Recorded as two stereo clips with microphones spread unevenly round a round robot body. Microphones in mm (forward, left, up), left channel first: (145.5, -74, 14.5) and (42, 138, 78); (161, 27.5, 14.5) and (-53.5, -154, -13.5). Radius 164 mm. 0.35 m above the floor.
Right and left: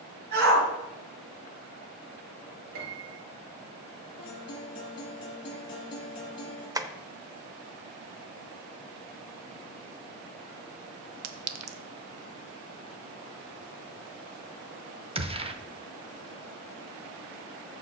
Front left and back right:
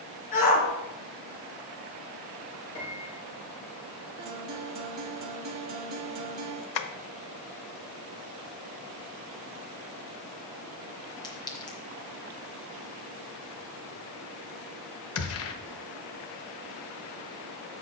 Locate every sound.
0.3 s a shout: 115° left, 3.5 m
2.8 s a piano: 110° left, 1.7 m
4.2 s a guitar: 130° right, 1.1 m
6.8 s tapping: 30° left, 0.7 m
11.2 s a clink: 120° left, 0.7 m
15.2 s a gunshot: 40° left, 0.8 m